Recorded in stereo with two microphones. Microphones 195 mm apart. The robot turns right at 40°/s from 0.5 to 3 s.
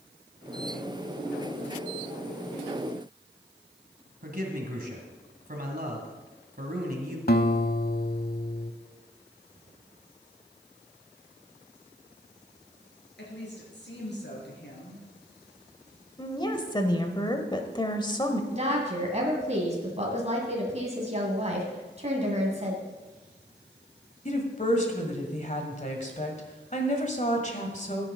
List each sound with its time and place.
4.2 s a man speaking: 50° right (ahead or behind), 1.8 m
7.3 s a guitar: 55° left (ahead or behind), 0.7 m
13.2 s a woman speaking: 65° left (ahead or behind), 4 m
16.2 s a woman speaking: 25° left (ahead or behind), 1.1 m
18.5 s a woman speaking: 35° right (ahead or behind), 1.9 m
24.2 s a woman speaking: 40° left (ahead or behind), 1.7 m